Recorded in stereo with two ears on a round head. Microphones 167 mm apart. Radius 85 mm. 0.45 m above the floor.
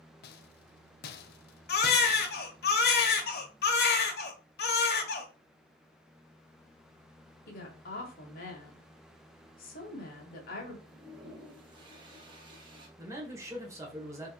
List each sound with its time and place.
0.2 s a rattle: 55° left (ahead or behind), 0.5 m
1.7 s a baby crying: 60° left (ahead or behind), 0.9 m
7.5 s a woman speaking: 50° left (ahead or behind), 1.5 m
10.8 s a toilet flushing: 25° right (ahead or behind), 1.3 m
13.0 s a man speaking: 15° right (ahead or behind), 1.6 m